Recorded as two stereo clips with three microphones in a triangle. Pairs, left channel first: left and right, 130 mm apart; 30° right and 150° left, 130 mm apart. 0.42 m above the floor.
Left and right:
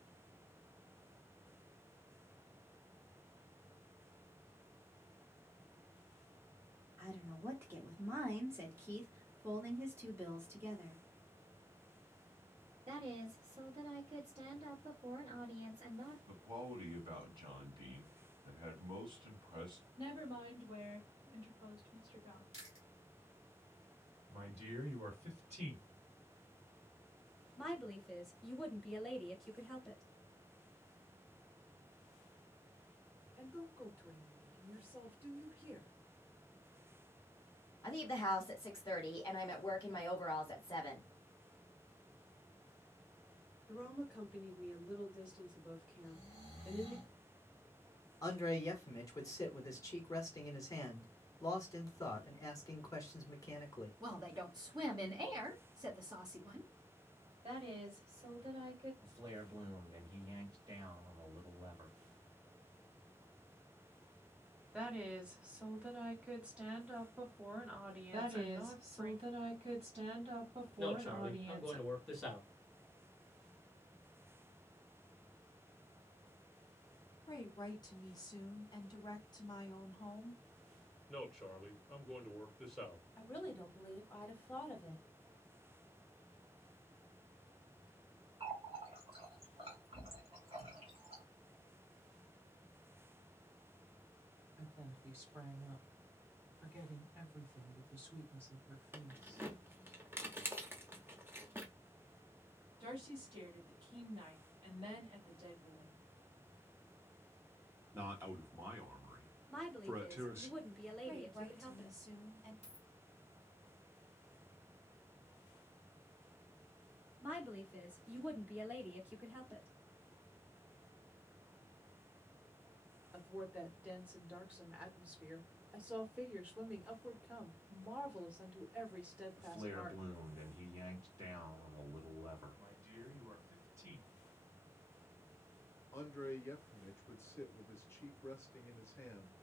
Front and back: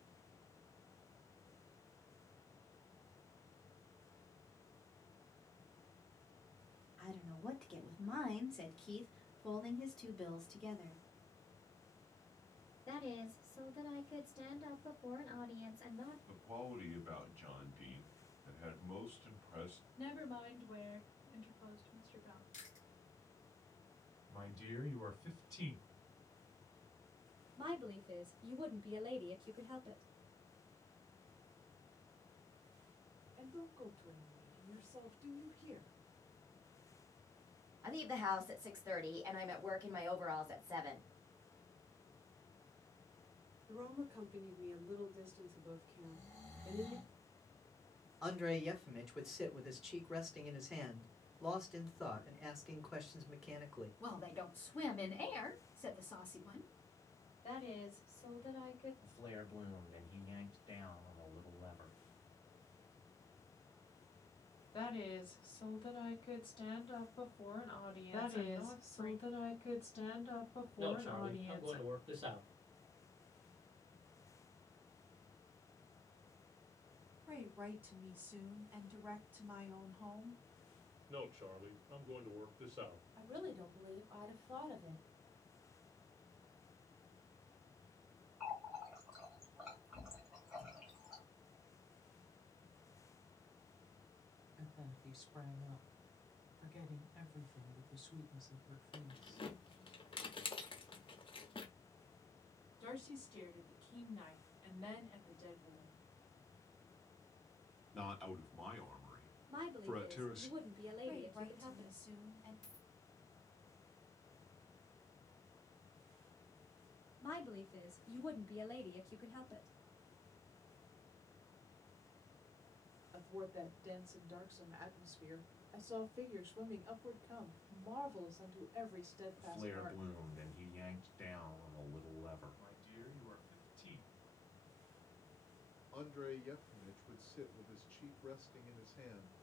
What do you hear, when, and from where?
7.0 s a woman speaking: 110° right, 1.0 m
12.9 s a woman speaking: 80° right, 1.5 m
16.3 s a man speaking: 140° right, 1.8 m
20.0 s a woman speaking: 75° right, 1.6 m
22.5 s chewing: 55° right, 1.5 m
24.3 s a man speaking: 90° right, 1.8 m
27.6 s a woman speaking: straight behind, 1.1 m
33.4 s a woman speaking: 155° right, 1.1 m
37.8 s a woman speaking: 105° left, 1.1 m
43.7 s a woman speaking: 165° right, 1.4 m
46.0 s snoring: 100° right, 2.0 m
48.2 s a man speaking: 70° left, 1.1 m
54.0 s a woman speaking: 90° right, 1.1 m
57.4 s a woman speaking: 60° right, 1.7 m
59.0 s a man speaking: 60° right, 1.7 m
64.7 s a woman speaking: 15° right, 1.1 m
68.1 s a woman speaking: 60° right, 1.9 m
70.8 s a man speaking: 175° left, 1.5 m
77.3 s a woman speaking: 90° left, 0.9 m
81.1 s a man speaking: straight behind, 0.9 m
83.2 s a woman speaking: 150° left, 1.0 m
88.4 s a running tap: 125° right, 1.4 m
94.6 s a woman speaking: 125° right, 1.4 m
98.9 s keys jangling: 25° right, 0.5 m
102.8 s a woman speaking: 60° right, 1.8 m
107.9 s a man speaking: 115° right, 0.9 m
109.5 s a woman speaking: 175° left, 0.9 m
111.0 s a woman speaking: 90° right, 1.3 m
112.6 s a dropped coin: 115° right, 2 m
117.2 s a woman speaking: 30° right, 0.8 m
123.1 s a woman speaking: 160° right, 0.8 m
129.4 s a man speaking: 85° right, 1.3 m
132.6 s a man speaking: 35° right, 1.4 m
135.9 s a man speaking: 40° left, 0.8 m